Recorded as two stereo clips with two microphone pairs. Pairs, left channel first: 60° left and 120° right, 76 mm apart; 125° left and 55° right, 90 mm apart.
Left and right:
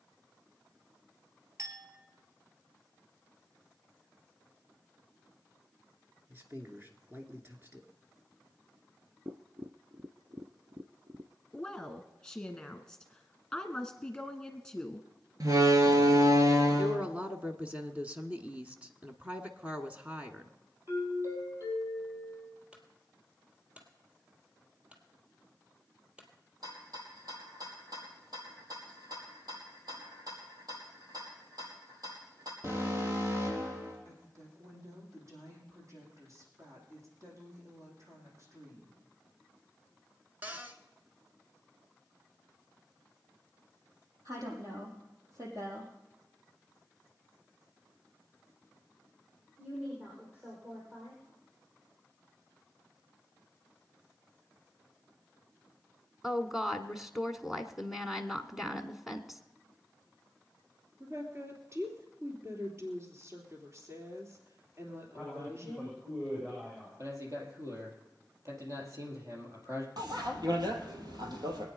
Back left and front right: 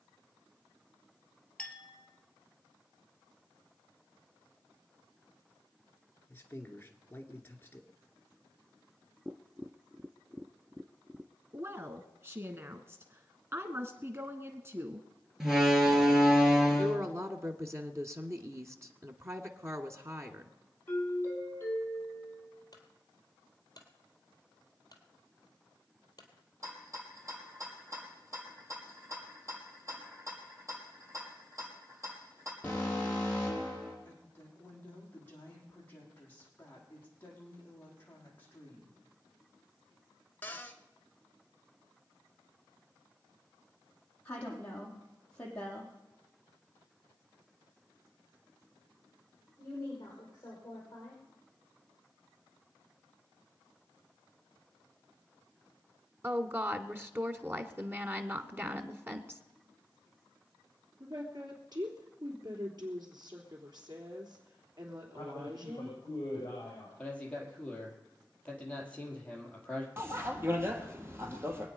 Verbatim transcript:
His fingers lightly touched it. "Well," she announced, "I must be going in too." There were a lot of representatives from the East, and a private car was hired. At the deck window, the giant projector spat its deadly electronic stream. "I don't know," said Belle. "You need not look so horrified." "Oh God, restore to life the man I knocked down at the fence." "Rebecca, do you think we'd better do as the circular says and let Elijah... I'm gonna keep a good eye on." But as he got cooler, that did not seem to him a pressure. You wanna do it? Um, go for it.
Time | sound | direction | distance
1.6 | a clink | 160° right | 2.5 m
6.3 | a man speaking | 175° right | 2 m
9.2 | tapping | 125° right | 0.6 m
11.5 | a woman speaking | 15° right | 1.9 m
15.4 | a door slam | 140° right | 2.5 m
16.8 | a woman speaking | 70° right | 1.3 m
20.9 | a doorbell | 170° right | 5.5 m
22.7 | a clunk | 165° left | 2.5 m
26.6 | a rattle | 105° right | 5.5 m
32.6 | an alarm | 165° right | 7.5 m
34.0 | a woman speaking | 165° right | 7 m
40.4 | a cupboard door | 175° right | 1.4 m
44.2 | a woman speaking | 160° right | 6.5 m
49.6 | a woman speaking | 170° left | 5.5 m
56.2 | a woman speaking | 45° right | 1.1 m
61.0 | a woman speaking | 80° right | 3.5 m
65.2 | a man speaking | 165° left | 7 m
67.0 | a man speaking | 160° right | 5 m
70.0 | a bicycle bell | 115° right | 3 m